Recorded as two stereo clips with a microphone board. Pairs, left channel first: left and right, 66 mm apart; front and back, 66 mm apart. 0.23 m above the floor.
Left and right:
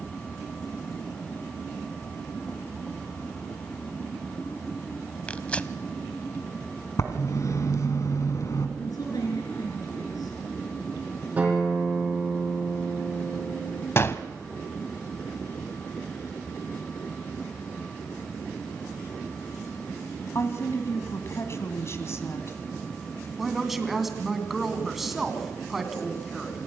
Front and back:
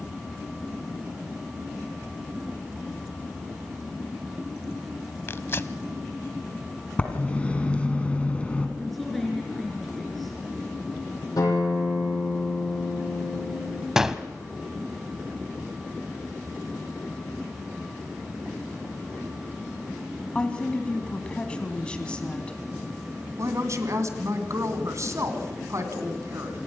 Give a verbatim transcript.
I think of you perpetually, she said. Why don't you ask my girl herself? Piped old Harry.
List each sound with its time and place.
5.3 s tearing paper: 25° left, 0.6 m
7.0 s writing: 65° left, 1.7 m
8.8 s a woman speaking: 85° left, 3.5 m
11.4 s a guitar: 20° right, 7.5 m
14.0 s a gunshot: 100° left, 0.8 m
20.4 s a woman speaking: 65° left, 1.6 m
23.4 s a woman speaking: 175° right, 2 m